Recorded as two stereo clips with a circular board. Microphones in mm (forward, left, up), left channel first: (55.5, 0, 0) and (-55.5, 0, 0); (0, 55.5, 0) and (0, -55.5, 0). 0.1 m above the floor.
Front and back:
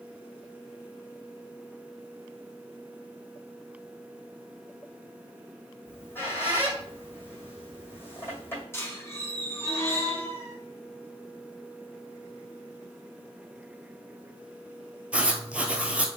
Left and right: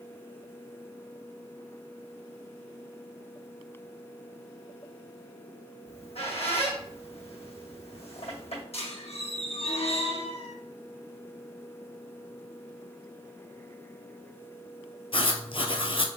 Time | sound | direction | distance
5.9 | a squeak | 70° left | 2.5 m
8.7 | a squeak | 70° left | 2.5 m
15.1 | writing | 105° left | 0.7 m